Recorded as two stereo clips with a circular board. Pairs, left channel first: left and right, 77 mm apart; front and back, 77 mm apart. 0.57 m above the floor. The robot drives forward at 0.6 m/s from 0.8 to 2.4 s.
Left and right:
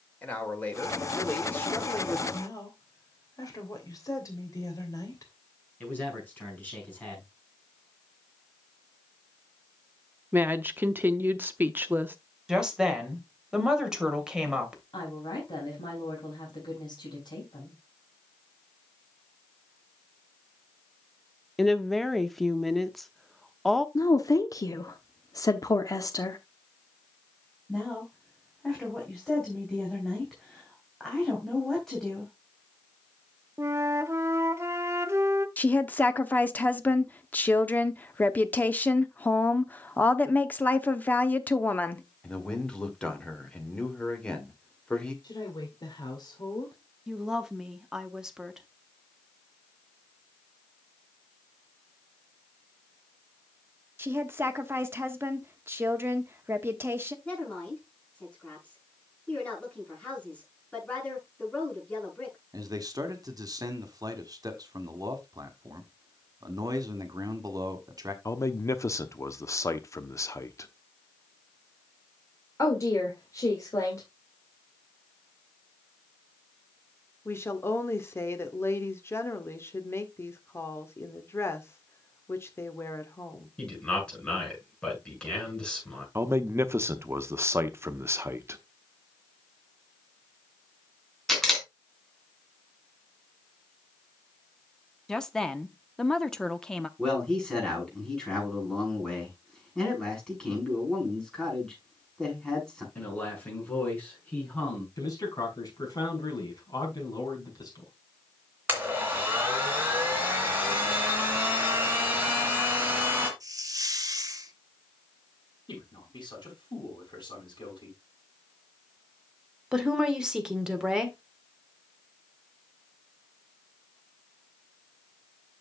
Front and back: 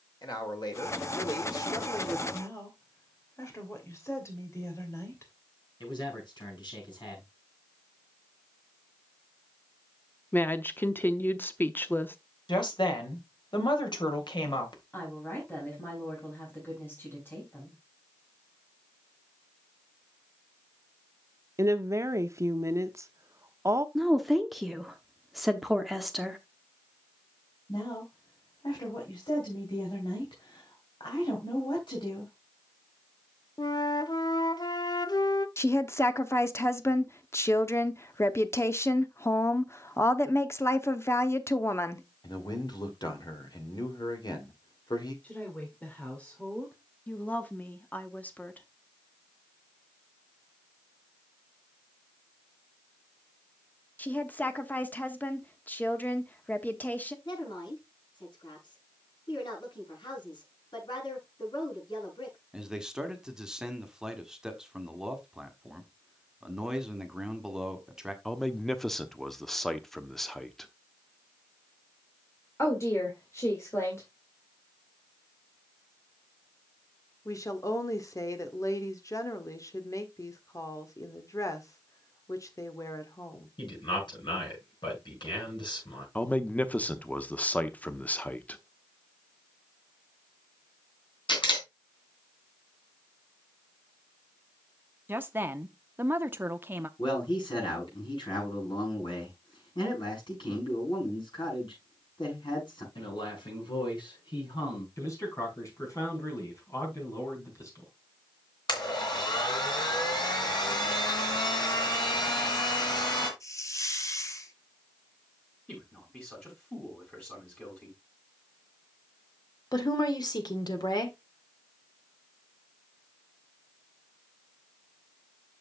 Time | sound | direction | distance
0.2 | a man speaking | 25° left | 2 m
2.3 | a woman speaking | 50° left | 3 m
5.8 | a man speaking | 20° left | 6 m
10.3 | a woman speaking | 45° right | 0.7 m
12.5 | a woman speaking | 10° right | 2.5 m
14.9 | a woman speaking | 65° left | 4.5 m
21.6 | a woman speaking | straight behind | 0.8 m
23.9 | a woman speaking | 90° left | 0.9 m
27.7 | a woman speaking | 5° left | 3 m
33.6 | a flute | 35° right | 0.5 m
35.6 | a woman speaking | 35° left | 0.8 m
42.2 | a man speaking | 15° left | 2 m
45.2 | a woman speaking | 70° left | 1.9 m
47.1 | a woman speaking | 20° right | 1.1 m
54.0 | a woman speaking | 50° right | 1.1 m
57.2 | a woman speaking | 15° left | 6 m
62.5 | a man speaking | 100° right | 1.6 m
68.2 | a man speaking | 85° left | 0.9 m
72.6 | a woman speaking | 50° left | 1.9 m
77.2 | a woman speaking | 40° left | 1.4 m
83.6 | a man speaking | 10° left | 6.5 m
86.2 | a man speaking | 60° right | 0.7 m
91.3 | a camera shutter | 5° left | 3.5 m
95.1 | a woman speaking | 165° left | 0.6 m
97.0 | a man speaking | 10° left | 6.5 m
103.0 | a man speaking | 15° left | 5.5 m
105.0 | a man speaking | 50° left | 4.5 m
108.7 | a blender | 20° right | 2.5 m
113.4 | a hiss | 45° right | 1.1 m
115.7 | a man speaking | 70° left | 4.5 m
119.7 | a woman speaking | 10° right | 1.7 m